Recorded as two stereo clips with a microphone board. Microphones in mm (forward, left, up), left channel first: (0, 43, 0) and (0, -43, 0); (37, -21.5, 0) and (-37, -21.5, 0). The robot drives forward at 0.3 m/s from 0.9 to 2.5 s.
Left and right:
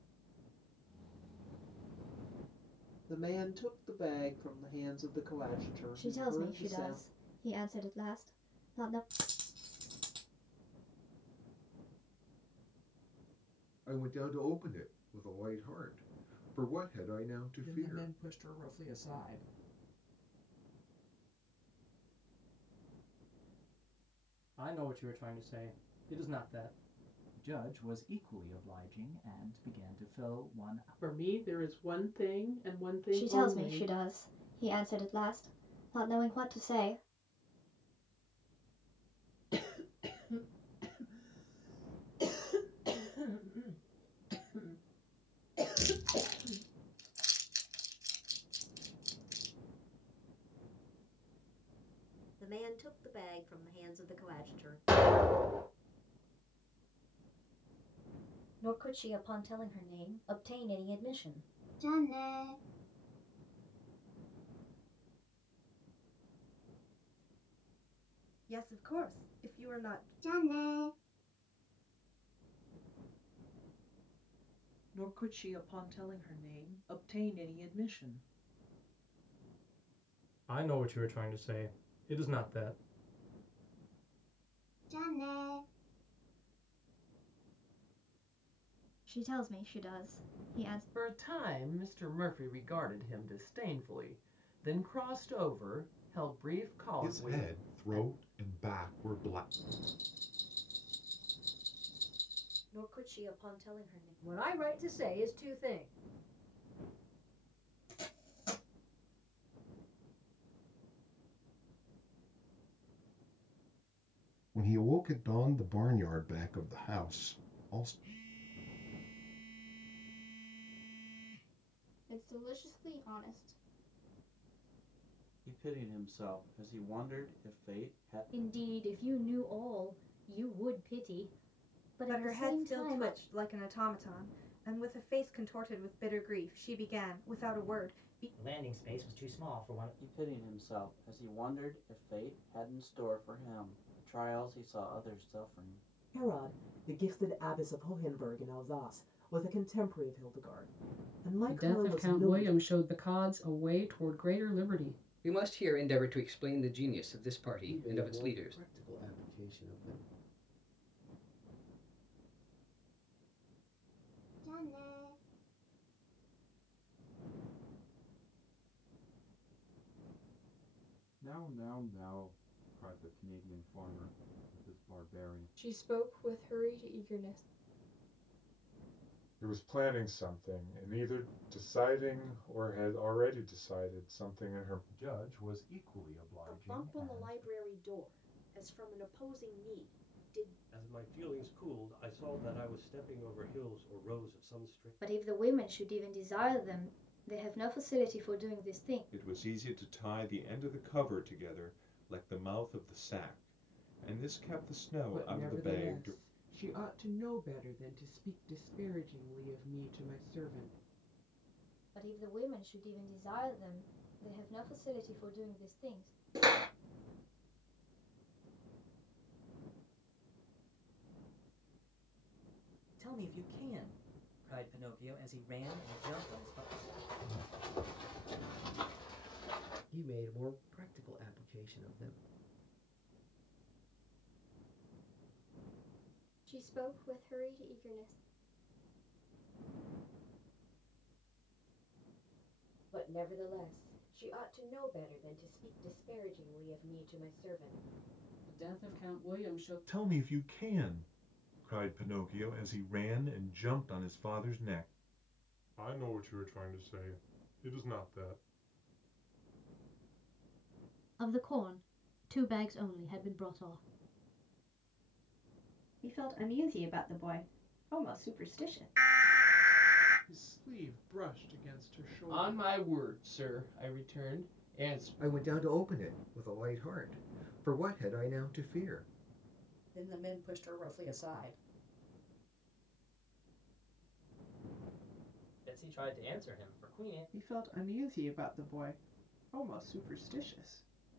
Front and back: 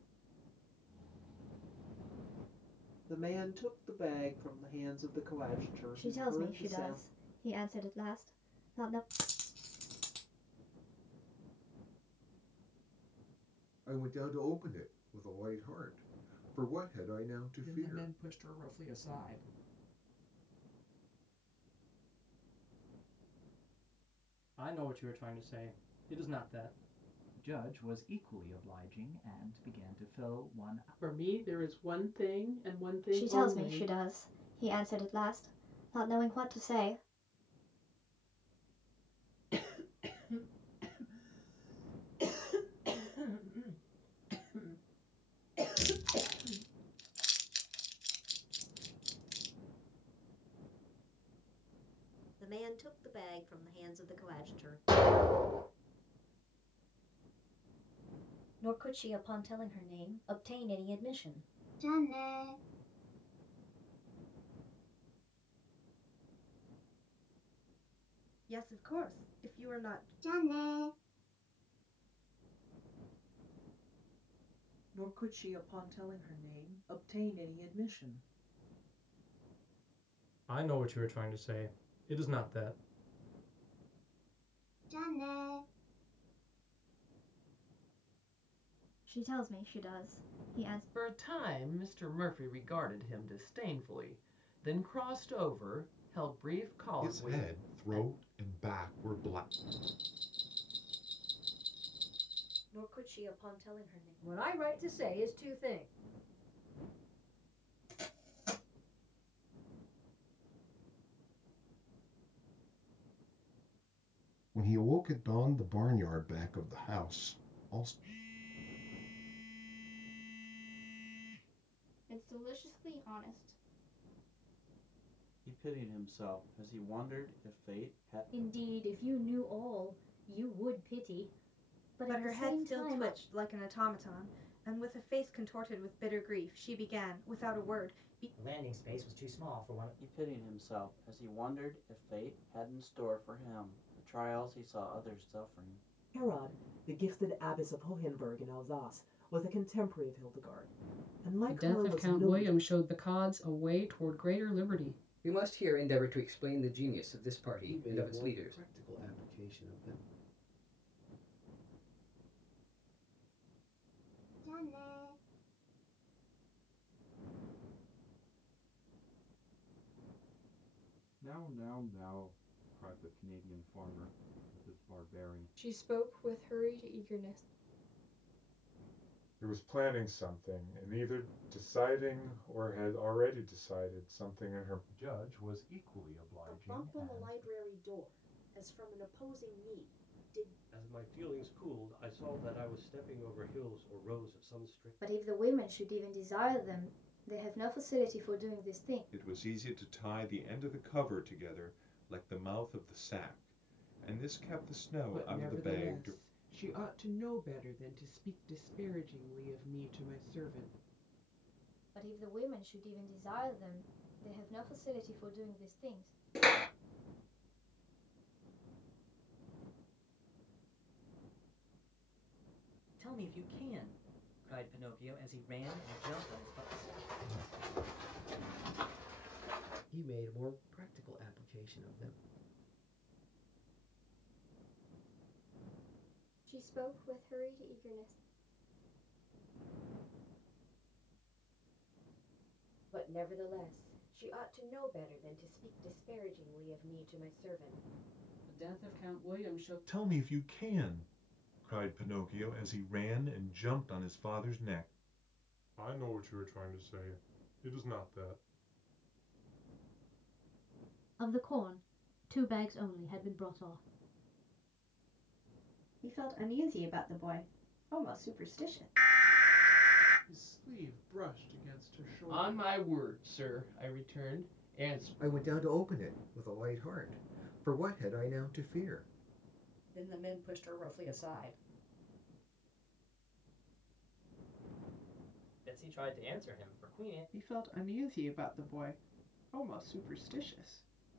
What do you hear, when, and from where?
3.1 s a woman speaking: 65° left, 4 m
6.0 s a woman speaking: 65° left, 3 m
9.1 s a dropped coin: 85° right, 0.9 m
13.9 s a man speaking: 150° left, 1.6 m
17.6 s a woman speaking: 70° left, 2.5 m
24.6 s a man speaking: 110° right, 1.6 m
27.4 s a man speaking: 120° right, 2.5 m
31.0 s a woman speaking: 120° left, 1.8 m
33.1 s a woman speaking: 85° left, 3.5 m
39.5 s a cough: 70° left, 2.5 m
45.8 s chewing: 85° right, 1.0 m
52.4 s a woman speaking: 95° left, 1.1 m
54.9 s an explosion: 165° right, 1.9 m
58.6 s a woman speaking: 85° left, 3 m
61.8 s a woman speaking: 75° left, 1.7 m
68.5 s a woman speaking: 70° left, 1.6 m
70.2 s a woman speaking: 130° left, 1.3 m
74.9 s a woman speaking: 165° left, 1.4 m
80.5 s a man speaking: 100° left, 1.1 m
84.9 s a woman speaking: 115° left, 1.6 m
89.1 s a woman speaking: 20° left, 1.1 m
91.0 s a woman speaking: 120° right, 1.2 m
97.0 s a man speaking: 105° left, 1.2 m
99.5 s a bell: 120° left, 0.6 m
102.7 s a woman speaking: 130° right, 1.8 m
104.2 s a woman speaking: 135° right, 1.5 m
107.9 s tape being pulled: 80° left, 2.5 m
114.5 s a man speaking: 65° left, 1.5 m
118.0 s a phone buzzing: 100° left, 3 m
122.1 s a woman speaking: 70° left, 2.5 m
125.5 s a man speaking: 140° right, 1.5 m
128.3 s a woman speaking: 150° right, 2.0 m
132.1 s a woman speaking: 90° left, 1.8 m
138.4 s a man speaking: 145° left, 2 m
140.0 s a man speaking: 90° left, 4 m
146.1 s a woman speaking: 70° left, 2.5 m
151.5 s a woman speaking: 120° right, 1.3 m
155.2 s a man speaking: 175° right, 1.5 m
157.7 s a man speaking: 85° left, 2.5 m
164.4 s a woman speaking: 60° left, 3 m
171.2 s a man speaking: 70° left, 2.5 m
175.6 s a woman speaking: 90° left, 1.7 m
179.4 s a man speaking: 70° left, 4 m
184.9 s a man speaking: 105° left, 3 m
186.5 s a woman speaking: 175° right, 1.9 m
190.7 s a man speaking: 115° left, 2.0 m
195.0 s a woman speaking: 165° right, 1.6 m
199.1 s a man speaking: 75° left, 1.5 m
205.1 s a woman speaking: 95° right, 1.5 m
211.9 s a woman speaking: 85° left, 3.5 m
216.3 s a clap: 90° right, 1.5 m
223.0 s a man speaking: 120° right, 1.8 m
225.6 s running footsteps: 95° left, 3.5 m; by 229.8 s 125° left, 1.1 m
229.9 s a man speaking: 135° right, 1.1 m
236.5 s a woman speaking: 165° right, 1.9 m
242.9 s a woman speaking: 85° left, 3 m
248.5 s a woman speaking: 120° left, 2.5 m
249.9 s a man speaking: 130° right, 1.2 m
255.8 s a man speaking: 135° left, 1.5 m
261.2 s a woman speaking: 15° left, 1.1 m
266.0 s a woman speaking: 145° left, 2.5 m
269.0 s an alarm: 120° right, 1.2 m
270.3 s a woman speaking: 175° left, 1.2 m
272.3 s a woman speaking: 120° right, 2.0 m
275.2 s a man speaking: 145° right, 1.2 m
279.9 s a woman speaking: 125° right, 1.7 m
285.7 s a man speaking: 105° left, 3 m
287.3 s a woman speaking: 105° right, 1.7 m